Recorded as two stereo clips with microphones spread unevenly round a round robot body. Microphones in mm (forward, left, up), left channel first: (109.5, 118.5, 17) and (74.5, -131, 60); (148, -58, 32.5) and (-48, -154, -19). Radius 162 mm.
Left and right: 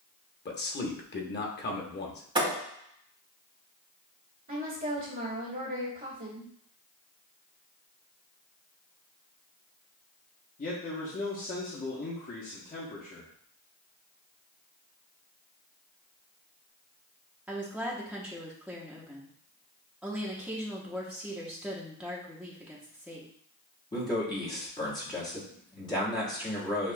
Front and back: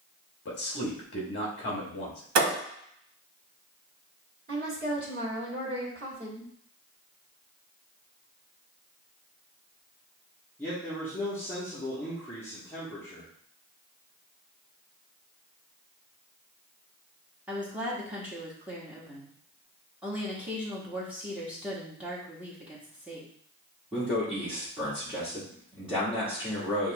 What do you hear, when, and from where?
0.5 s a man speaking: 75° left, 1.0 m
2.4 s a thud: 170° right, 1.1 m
4.5 s a woman speaking: 135° right, 1.9 m
10.6 s a man speaking: 120° left, 0.8 m
17.5 s a woman speaking: 160° left, 0.8 m
23.9 s a man speaking: 135° left, 1.4 m